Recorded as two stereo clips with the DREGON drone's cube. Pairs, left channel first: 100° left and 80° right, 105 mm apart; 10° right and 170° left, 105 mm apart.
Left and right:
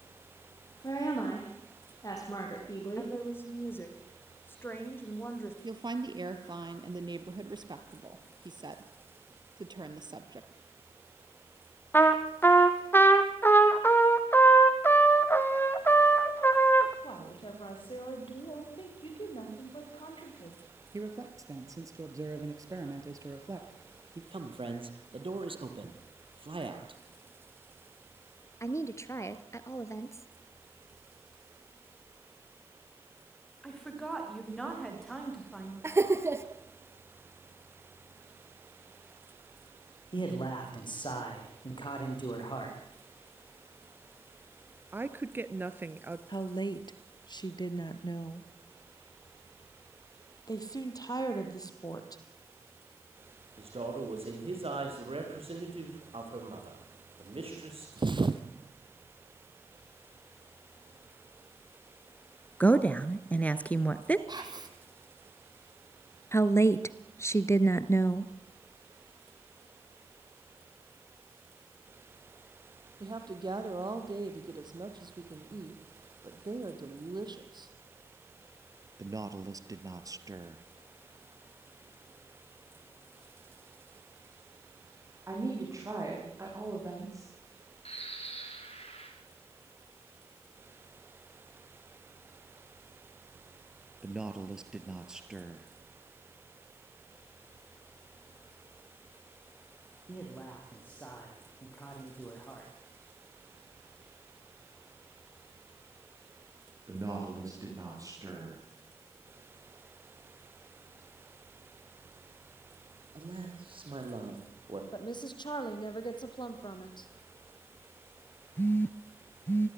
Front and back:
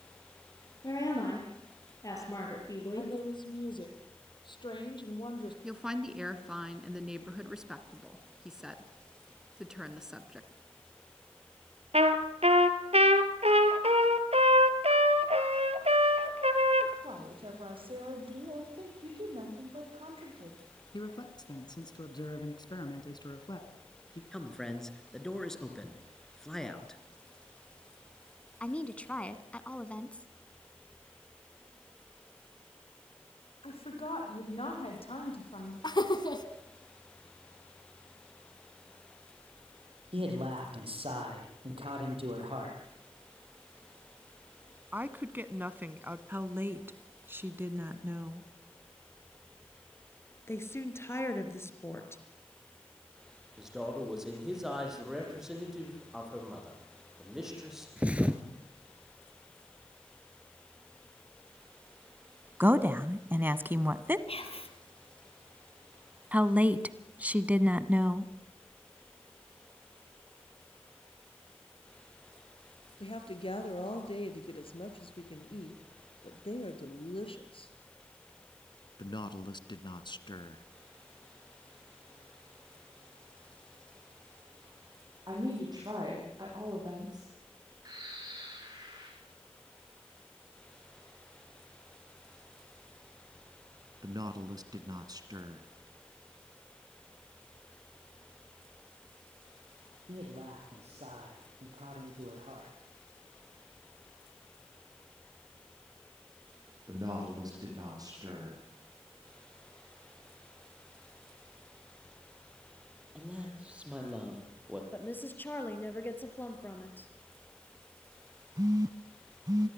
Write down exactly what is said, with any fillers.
Where am I? Asked Margaret feebly. And there was music, strange and wondrous. You'll find the air fine and the neighborhood respectable, he said, to turn the subject. He reflects then, since to observe and experiment is to reflect. Come, friends, the door is open. Fly out. I mean to try it, at all events. I forgot you've not had time to find it. He had laughed and sighed and caught him to her heart. I could get nothing out. How late, she did not know. They soon tired of the sport. His daughter was in his eyes the representative of her mother, the mistress. Go down and ask him what this. How late, she did not know. We have to gather all day to get as much as we can eat, but they are delicious. The Nautilus did not stir. I need to try it, at all events. The Nautilus did not stir. He had laughed and sighed and caught him to her heart. The Nautilus did not stir. Alas, my love, what? But Missus Charlie never gets a plum from it.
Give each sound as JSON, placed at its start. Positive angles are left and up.
{"t": 0.8, "sound": "a woman speaking", "azimuth_deg": 45, "distance_m": 5.0}
{"t": 3.0, "sound": "a woman speaking", "azimuth_deg": 30, "distance_m": 4.5}
{"t": 5.6, "sound": "a woman speaking", "azimuth_deg": -110, "distance_m": 2.5}
{"t": 11.9, "sound": "a trumpet", "azimuth_deg": 170, "distance_m": 1.9}
{"t": 17.0, "sound": "a woman speaking", "azimuth_deg": 135, "distance_m": 8.0}
{"t": 20.9, "sound": "a man speaking", "azimuth_deg": -35, "distance_m": 2.5}
{"t": 24.3, "sound": "a man speaking", "azimuth_deg": -95, "distance_m": 3.0}
{"t": 28.6, "sound": "a woman speaking", "azimuth_deg": 60, "distance_m": 1.6}
{"t": 33.6, "sound": "a woman speaking", "azimuth_deg": 15, "distance_m": 8.5}
{"t": 35.8, "sound": "laughter", "azimuth_deg": -25, "distance_m": 2.0}
{"t": 40.1, "sound": "a man speaking", "azimuth_deg": 140, "distance_m": 7.5}
{"t": 44.9, "sound": "a woman speaking", "azimuth_deg": -130, "distance_m": 1.2}
{"t": 46.3, "sound": "a woman speaking", "azimuth_deg": 110, "distance_m": 1.9}
{"t": 50.5, "sound": "a woman speaking", "azimuth_deg": 50, "distance_m": 3.5}
{"t": 53.6, "sound": "a man speaking", "azimuth_deg": -105, "distance_m": 8.0}
{"t": 58.0, "sound": "a thud", "azimuth_deg": -115, "distance_m": 1.6}
{"t": 62.6, "sound": "a woman speaking", "azimuth_deg": 145, "distance_m": 1.0}
{"t": 64.3, "sound": "whispering", "azimuth_deg": -30, "distance_m": 3.5}
{"t": 66.3, "sound": "a woman speaking", "azimuth_deg": 110, "distance_m": 1.1}
{"t": 73.0, "sound": "a woman speaking", "azimuth_deg": -35, "distance_m": 3.5}
{"t": 79.0, "sound": "a man speaking", "azimuth_deg": -35, "distance_m": 1.7}
{"t": 85.3, "sound": "a woman speaking", "azimuth_deg": -140, "distance_m": 7.5}
{"t": 87.8, "sound": "a bird", "azimuth_deg": 115, "distance_m": 6.5}
{"t": 94.0, "sound": "a man speaking", "azimuth_deg": -160, "distance_m": 1.7}
{"t": 100.1, "sound": "a man speaking", "azimuth_deg": 170, "distance_m": 6.0}
{"t": 106.9, "sound": "a man speaking", "azimuth_deg": -135, "distance_m": 8.0}
{"t": 113.2, "sound": "a man speaking", "azimuth_deg": -110, "distance_m": 5.5}
{"t": 114.9, "sound": "a woman speaking", "azimuth_deg": 60, "distance_m": 3.5}
{"t": 118.6, "sound": "a phone buzzing", "azimuth_deg": 150, "distance_m": 0.6}